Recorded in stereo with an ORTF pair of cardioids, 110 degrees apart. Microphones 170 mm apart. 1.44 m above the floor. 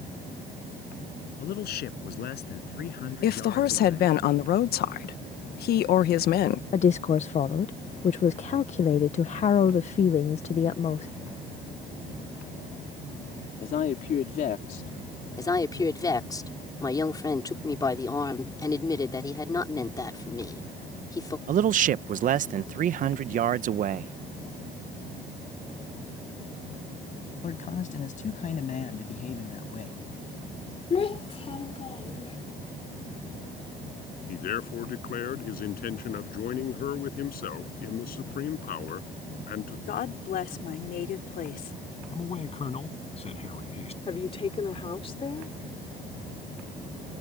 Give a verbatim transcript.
The little ship was less than three hundred If the horse had been on the roadside, he or his men... A discourse followed, which was calculated to harrow the feelings to the utmost. As I appeared vexed... As I appeared vexed, my young friend took me by the arm and admitted that he had not meant that for me. He thought... A little ship was less than three hundred yards away. Lord Constant is too kind a man to behave in that way. He therefore declared his intention of joining her with himself in the supreme power, and... God bless my native place. Come away, Colonel, said Harry hastily. Have you taken a house there?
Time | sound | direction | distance
1.4 | a man speaking | 70° left | ?
3.2 | a woman speaking | 65° left | ?
6.7 | a woman speaking | 45° left | ?
13.6 | a woman speaking | 50° left | ?
15.4 | a woman speaking | 20° left | ?
21.5 | a man speaking | 55° right | ?
27.4 | a man speaking | 45° left | ?
30.9 | a child speaking | 35° left | ?
34.3 | a man speaking | 60° left | ?
39.9 | a woman speaking | 60° left | ?
42.1 | a man speaking | 35° left | ?
44.1 | a woman speaking | 35° left | ?